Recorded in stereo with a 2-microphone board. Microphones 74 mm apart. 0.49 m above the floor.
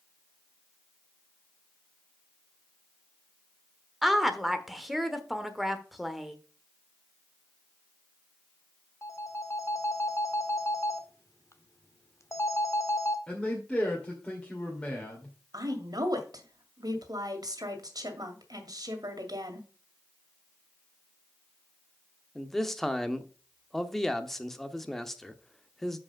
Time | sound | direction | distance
4.0 | a woman speaking | centre (ahead or behind) | 1.2 m
9.0 | a phone ringing | 40° left (ahead or behind) | 1.0 m
13.3 | a man speaking | 15° left (ahead or behind) | 2 m
15.5 | a woman speaking | 60° right (ahead or behind) | 2 m
22.4 | a man speaking | 5° left (ahead or behind) | 0.8 m